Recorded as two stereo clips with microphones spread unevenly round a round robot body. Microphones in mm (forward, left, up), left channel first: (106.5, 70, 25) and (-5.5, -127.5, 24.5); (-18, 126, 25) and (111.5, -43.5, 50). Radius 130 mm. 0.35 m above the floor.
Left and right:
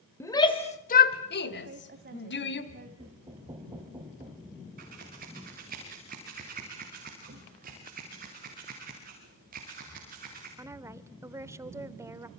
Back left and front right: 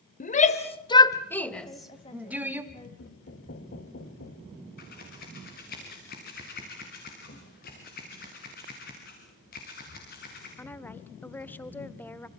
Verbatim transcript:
mister Penis, do you... On our right, over a shoulder of bare rock.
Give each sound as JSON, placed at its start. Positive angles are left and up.
{"t": 0.2, "sound": "a shout", "azimuth_deg": 135, "distance_m": 1.9}
{"t": 1.6, "sound": "a woman speaking", "azimuth_deg": -170, "distance_m": 2.0}
{"t": 3.0, "sound": "knocking", "azimuth_deg": 165, "distance_m": 1.3}
{"t": 4.8, "sound": "scissors", "azimuth_deg": 180, "distance_m": 6.0}
{"t": 10.6, "sound": "a woman speaking", "azimuth_deg": 180, "distance_m": 0.9}